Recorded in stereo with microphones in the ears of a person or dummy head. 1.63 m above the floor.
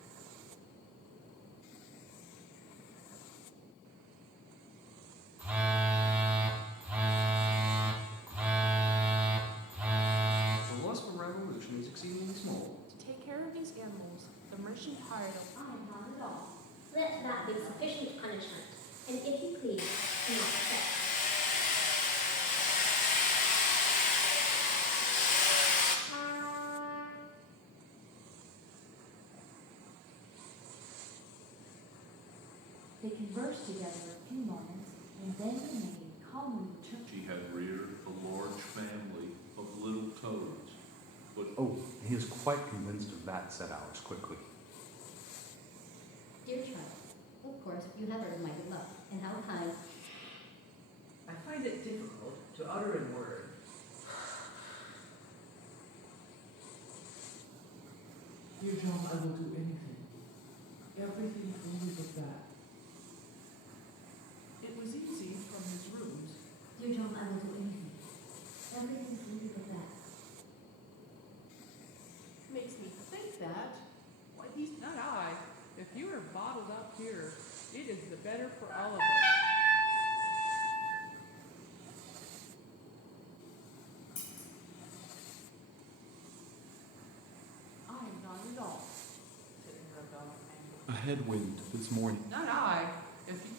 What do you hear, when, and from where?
5.4 s a phone buzzing: 5° right (ahead or behind), 0.9 m
10.7 s a man speaking: 80° left, 1.1 m
12.9 s a woman speaking: 75° right (ahead or behind), 1.0 m
15.6 s a woman speaking: 15° left (ahead or behind), 3.5 m
16.9 s a woman speaking: 30° left (ahead or behind), 4.5 m
19.8 s hammering: 40° left (ahead or behind), 0.9 m
26.1 s a trumpet: 85° left, 1.3 m
33.0 s a woman speaking: 15° right (ahead or behind), 2 m
37.1 s a man speaking: 65° right (ahead or behind), 1.6 m
41.6 s a man speaking: 15° right (ahead or behind), 0.9 m
46.5 s a woman speaking: 50° left (ahead or behind), 1.3 m
49.8 s a squeak: 30° left (ahead or behind), 5.5 m
51.3 s a man speaking: 25° left (ahead or behind), 2.5 m
54.0 s breathing: 55° left (ahead or behind), 4.5 m
58.6 s a woman speaking: 65° left (ahead or behind), 5.5 m
64.6 s a woman speaking: 70° left (ahead or behind), 1.3 m
66.8 s a woman speaking: 60° left (ahead or behind), 4.5 m
72.5 s a woman speaking: 50° left (ahead or behind), 1.3 m
74.8 s a woman speaking: 45° left (ahead or behind), 0.6 m
78.7 s a trumpet: 5° left (ahead or behind), 0.9 m
84.2 s scissors: 40° left (ahead or behind), 5 m
87.9 s a woman speaking: 10° left (ahead or behind), 1.9 m
90.9 s a man speaking: 55° right (ahead or behind), 0.8 m
92.3 s a woman speaking: 60° right (ahead or behind), 1.2 m